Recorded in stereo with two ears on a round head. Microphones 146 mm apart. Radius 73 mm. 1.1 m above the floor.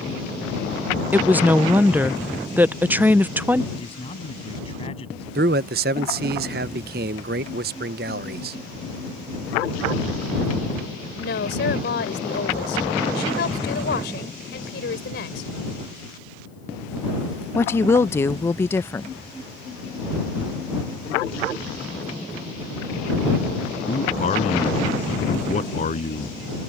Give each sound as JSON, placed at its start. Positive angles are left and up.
{"t": 1.1, "sound": "a woman speaking", "side_deg": -10}
{"t": 3.7, "sound": "a man speaking", "side_deg": 35}
{"t": 5.3, "sound": "a man speaking", "side_deg": -60}
{"t": 11.2, "sound": "a woman speaking", "side_deg": 70}
{"t": 17.6, "sound": "a woman speaking", "side_deg": 15}
{"t": 23.9, "sound": "a man speaking", "side_deg": 40}